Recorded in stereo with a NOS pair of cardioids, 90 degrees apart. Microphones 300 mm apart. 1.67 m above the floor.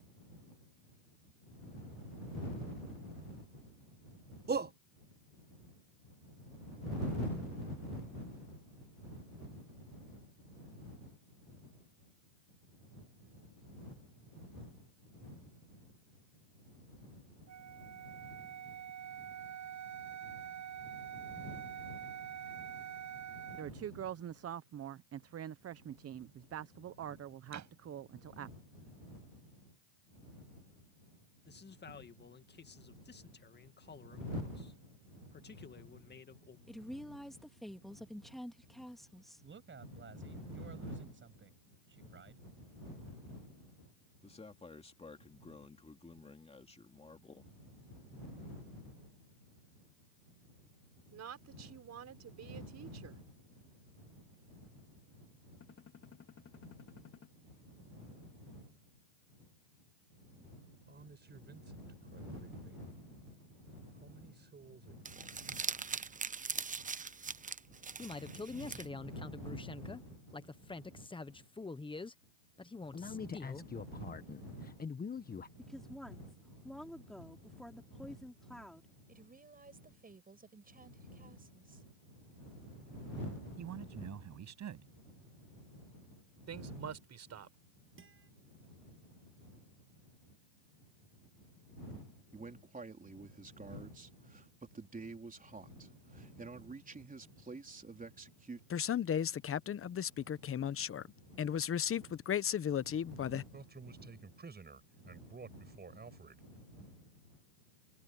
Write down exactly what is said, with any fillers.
어? There are two girls in the sophomore and three on the freshman team whose basketball ardor will have to cool until after. This is valuable in cases of dysentery and cholera moors, particularly when made of old. It realized the fables of enchanted castles. Look out, Blasi, you are losing something, she cried. The sapphire spark had grown to a glimmering azure marble. Not that she wanted to be a teacher. Ah, Monsieur Vincent, cried the great lady. How many souls are... He might have killed him yesterday on account of Grushenka, like the frantic, savage fool he is, but he won't Allow steal. me to ask you a pardon, and will you... Because once, long ago, before the poison cloud, it realized the fables of enchanted castles. He wanted to know how he stood. Things must be stopped. He went quietly with his guards, but the day was hot, and on reaching his place of execution... For some days the captain of the Speaker came on shore, and was received with great civility by the... Bertram was taken prisoner and brought before Alfred.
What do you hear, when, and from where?
4.5 s a shout: 35° right
17.5 s a flute: 65° right
23.6 s a woman speaking: 55° right
27.5 s a door slam: 65° right
31.4 s a man speaking: 35° left
36.7 s a woman speaking: straight ahead
39.4 s a woman speaking: 40° right
44.2 s a man speaking: 20° left
51.1 s a woman speaking: 60° right
55.6 s a gunshot: 50° left
60.9 s a man speaking: 35° right
65.0 s crumpling: 25° right
68.0 s a man speaking: 15° left
72.9 s a man speaking: 30° left
75.6 s a woman speaking: straight ahead
79.1 s a woman speaking: 30° right
83.6 s a man speaking: 65° right
86.5 s a man speaking: 60° right
88.0 s a guitar: 40° right
92.3 s a man speaking: 25° right
98.7 s a man speaking: 45° left
103.5 s a man speaking: 35° right